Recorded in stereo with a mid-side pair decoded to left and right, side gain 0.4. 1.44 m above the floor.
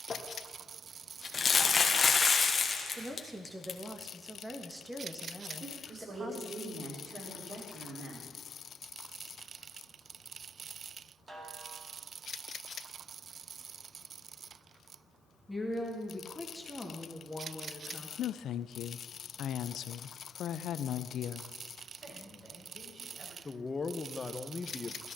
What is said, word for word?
The note seems to have been lost in so very mysterious a manner. Is it possible to turn the projector on that? Muriel will be quite strong when the warm weather comes. No, thank you, I answered, for I had an idea. The war will not only be a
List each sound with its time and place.
0.1 s crumpling: 35° left, 1.5 m
3.0 s a woman speaking: 25° right, 1.7 m
5.6 s a woman speaking: 65° right, 5 m
11.3 s a snare drum: 35° right, 2.5 m
15.5 s a woman speaking: 5° left, 2 m
18.2 s a woman speaking: 70° left, 0.6 m
22.0 s a man speaking: 45° right, 6 m
23.4 s a man speaking: 30° left, 1.0 m